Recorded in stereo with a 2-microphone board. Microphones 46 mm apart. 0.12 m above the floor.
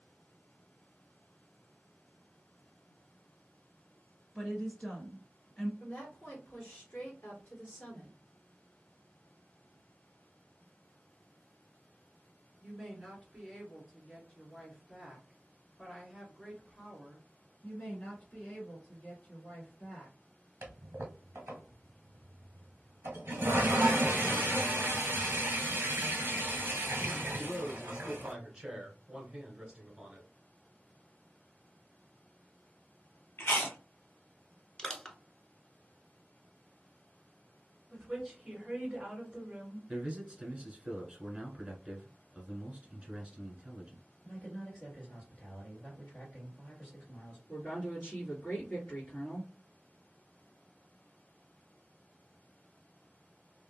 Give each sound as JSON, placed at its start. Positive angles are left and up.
{"t": 4.3, "sound": "a woman speaking", "side_deg": 25, "distance_m": 1.5}
{"t": 5.8, "sound": "a woman speaking", "side_deg": 45, "distance_m": 1.8}
{"t": 12.6, "sound": "a woman speaking", "side_deg": 10, "distance_m": 1.6}
{"t": 17.6, "sound": "a woman speaking", "side_deg": 35, "distance_m": 1.5}
{"t": 20.6, "sound": "a toilet flushing", "side_deg": -55, "distance_m": 1.0}
{"t": 27.4, "sound": "a man speaking", "side_deg": -15, "distance_m": 1.3}
{"t": 33.4, "sound": "chewing", "side_deg": 60, "distance_m": 0.9}
{"t": 34.8, "sound": "crushing", "side_deg": 15, "distance_m": 0.6}
{"t": 37.9, "sound": "a woman speaking", "side_deg": -5, "distance_m": 1.6}
{"t": 39.9, "sound": "a man speaking", "side_deg": -25, "distance_m": 1.1}
{"t": 44.2, "sound": "a man speaking", "side_deg": 45, "distance_m": 2.5}
{"t": 47.5, "sound": "a woman speaking", "side_deg": 40, "distance_m": 2.5}